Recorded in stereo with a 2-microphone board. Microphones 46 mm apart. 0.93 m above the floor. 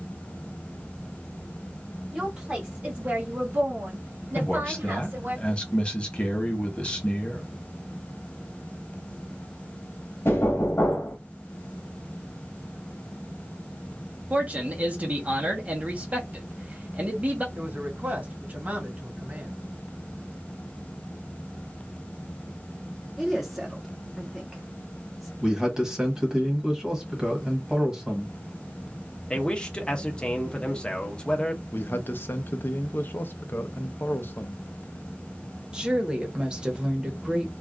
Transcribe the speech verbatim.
Your place is where you were born. In a What's fine that? house and where... asked Missus Carey with a sneer. Fortune is to be honored and respected, and it be but... It was a request which amounted to a command. It is settled, I think. We had to send to the English hospital and borrow some. They wished to ascertain for themselves whether... We had to send to the English hospital and borrow some. Surely it must have learned a great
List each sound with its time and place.
2.1 s a woman speaking: 20° right (ahead or behind), 1.0 m; by 5.3 s 40° right (ahead or behind), 1.3 m
4.3 s a man speaking: 20° left (ahead or behind), 1.0 m
10.2 s knocking: 65° left (ahead or behind), 1.1 m
14.3 s a man speaking: 30° right (ahead or behind), 0.9 m
17.6 s a man speaking: 40° right (ahead or behind), 1.5 m
23.2 s a woman speaking: 5° right (ahead or behind), 0.6 m
25.4 s a man speaking: 10° right (ahead or behind), 1.2 m
29.3 s a man speaking: 20° left (ahead or behind), 0.6 m
31.7 s a man speaking: 45° left (ahead or behind), 0.6 m
35.7 s a woman speaking: 15° right (ahead or behind), 0.9 m